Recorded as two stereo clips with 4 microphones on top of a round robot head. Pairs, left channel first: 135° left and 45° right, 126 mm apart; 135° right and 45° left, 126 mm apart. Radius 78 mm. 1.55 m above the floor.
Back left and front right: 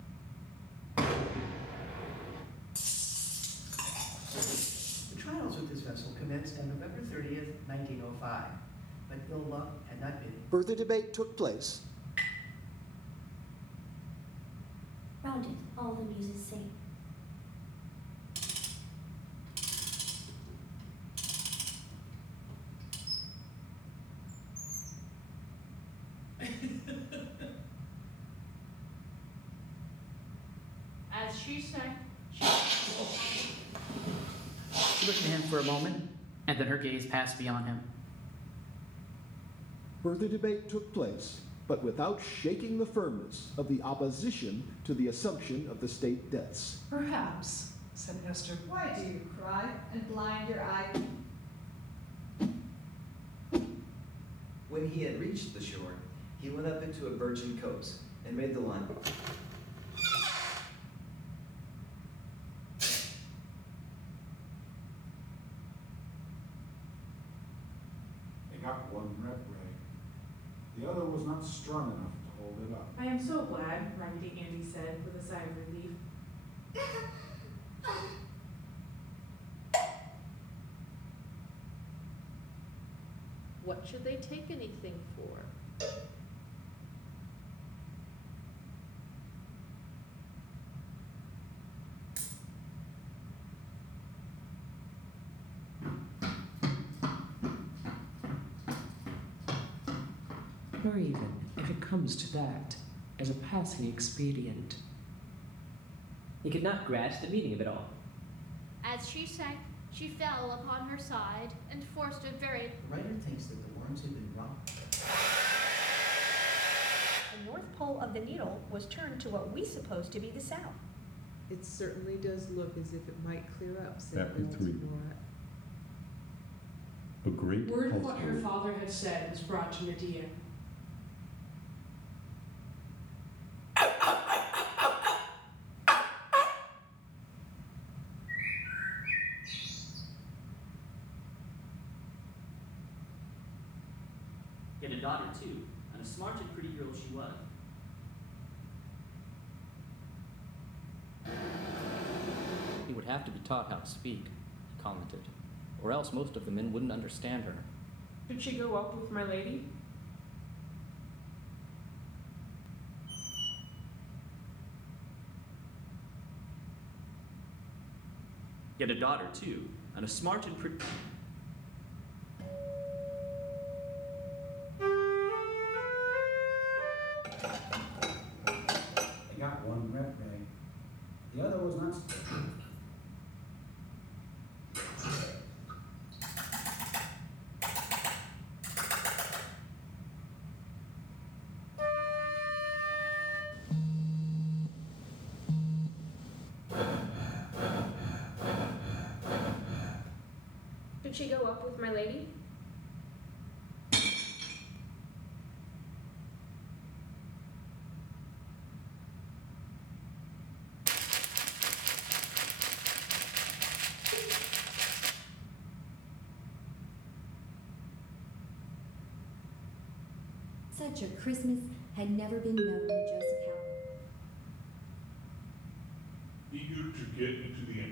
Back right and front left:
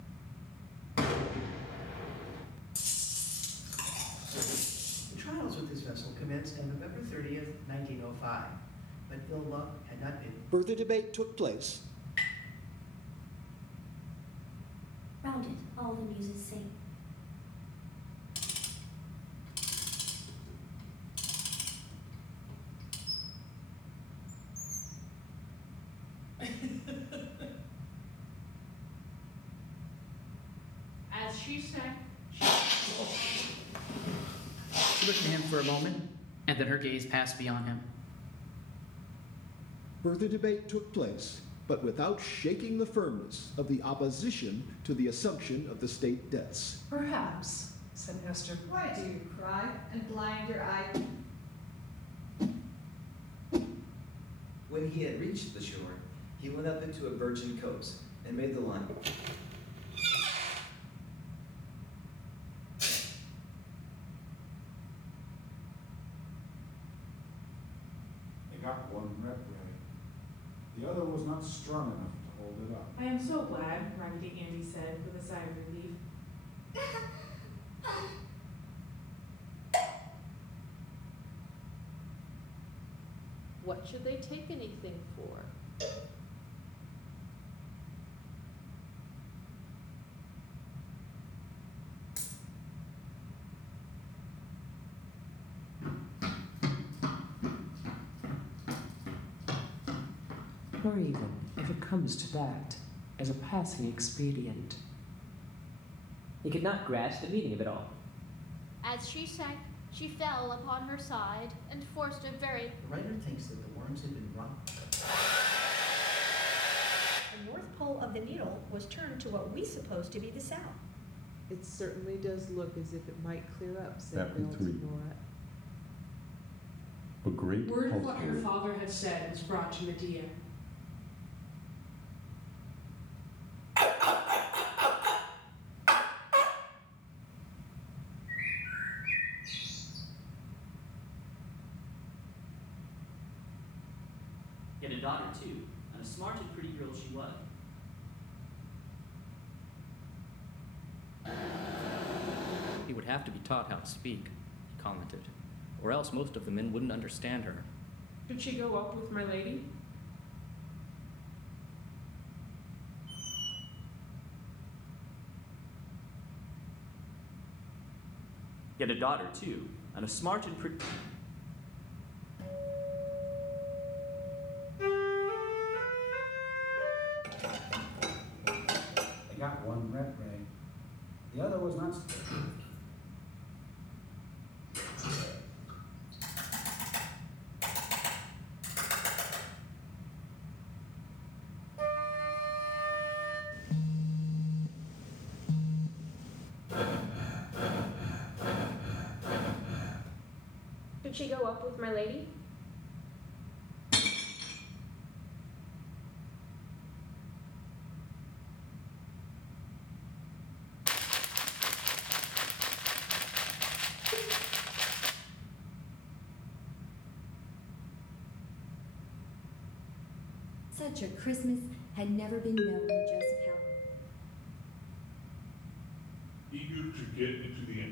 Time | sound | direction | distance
1.0 | an explosion | 130° right | 5.5 m
2.8 | chewing | 145° right | 2.5 m
5.1 | a man speaking | 150° right | 5 m
10.5 | a man speaking | 15° left | 0.6 m
12.2 | tapping | 130° right | 5 m
15.2 | a woman speaking | 105° right | 5 m
18.4 | ticking | 85° right | 1.4 m
23.1 | a squeak | 130° right | 6.5 m
26.4 | a giggle | 165° left | 3 m
31.1 | a woman speaking | 100° right | 7 m
32.4 | breathing | 95° right | 1.4 m
35.0 | a man speaking | 125° right | 1.1 m
40.0 | a man speaking | 150° right | 0.5 m
46.9 | a woman speaking | 65° right | 3.5 m
48.7 | a woman speaking | 110° right | 3.5 m
50.9 | a whoosh | 60° left | 0.7 m
54.7 | a man speaking | 130° right | 4 m
58.9 | a squeak | 15° left | 0.5 m
62.8 | tearing paper | 95° right | 6 m
68.5 | a man speaking | 120° right | 7.5 m
73.0 | a woman speaking | 105° right | 7 m
76.7 | a gasp | 80° right | 4 m
79.7 | dripping | 140° right | 5 m
83.6 | a woman speaking | 170° left | 1.1 m
85.8 | a cowbell | 10° left | 1.6 m
92.2 | a dropped coin | 65° right | 2.5 m
95.8 | running footsteps | 110° right | 5 m
100.8 | a woman speaking | 60° right | 1.1 m
106.4 | a man speaking | 20° right | 0.8 m
108.8 | a woman speaking | 70° right | 1.1 m
112.8 | a man speaking | straight behind | 3.5 m
114.7 | a hair dryer | 80° right | 1.0 m
117.3 | a woman speaking | 10° left | 1.2 m
121.5 | a woman speaking | 135° left | 0.6 m
124.2 | a man speaking | 130° left | 0.8 m
127.7 | a woman speaking | 110° right | 6 m
133.8 | a dog barking | 25° left | 1.2 m
138.3 | a bird | 130° right | 4.5 m
144.8 | a man speaking | 155° right | 4 m
151.2 | boiling | 170° left | 3.5 m
152.9 | a man speaking | 100° right | 0.6 m
158.3 | a woman speaking | 150° right | 2 m
163.1 | a squeak | 60° right | 1.3 m
168.8 | a man speaking | 60° right | 1.1 m
170.8 | a gunshot | 75° right | 4 m
172.4 | a guitar | 140° right | 4.5 m
174.8 | a flute | 95° right | 7 m
177.2 | dishes clattering | 15° left | 1.0 m
179.3 | a man speaking | 175° left | 3.5 m
182.1 | dripping | 100° right | 7.5 m
186.2 | typing on a keyboard | 85° right | 7 m
191.8 | a flute | 30° right | 2 m
193.5 | a phone buzzing | 170° right | 0.5 m
196.7 | breathing | 95° right | 2.5 m
201.0 | a woman speaking | 145° left | 0.9 m
203.9 | breaking glass | 85° right | 2 m
210.9 | a rattle | 50° right | 0.7 m
214.1 | a cowbell | 50° right | 2.5 m
220.7 | a woman speaking | 90° right | 2.0 m
222.6 | a doorbell | 110° right | 0.6 m
226.5 | a man speaking | 105° right | 5 m